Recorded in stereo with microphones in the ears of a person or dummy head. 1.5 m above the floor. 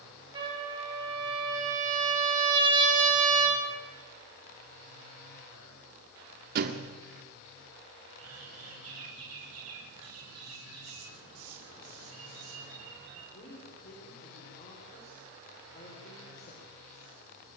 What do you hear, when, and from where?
0.3 s a trumpet: 25° right (ahead or behind), 7 m
6.5 s a thud: 50° right (ahead or behind), 1.7 m
8.2 s a bird: 80° right, 4.5 m
13.3 s a woman speaking: 45° left (ahead or behind), 4.5 m